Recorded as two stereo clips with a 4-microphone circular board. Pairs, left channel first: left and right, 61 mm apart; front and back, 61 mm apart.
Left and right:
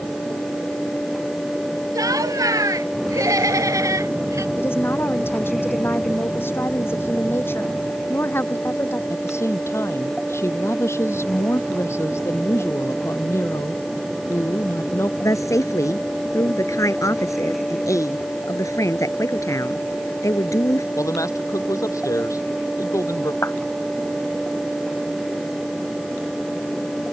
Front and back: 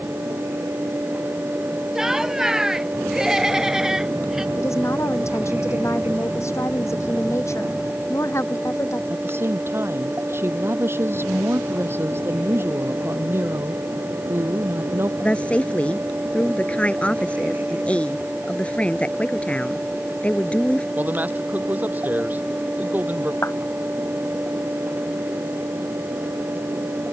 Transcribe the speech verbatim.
It is not our intention to deny the noble strivings of human nature, nor have we ever done. At the same time, she lavishes more caresses than usual upon Nero, who has no... Thus safely, through the kind offices and aid of the friends at Quakertown, they were duly... While the master cook was upstairs, the golden...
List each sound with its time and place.
1.9 s laughter: 100° right
4.6 s a woman speaking: 35° left
9.1 s a woman speaking: 130° left
15.2 s a woman speaking: 65° left
21.0 s a man speaking: 120° left
23.4 s a clap: 45° left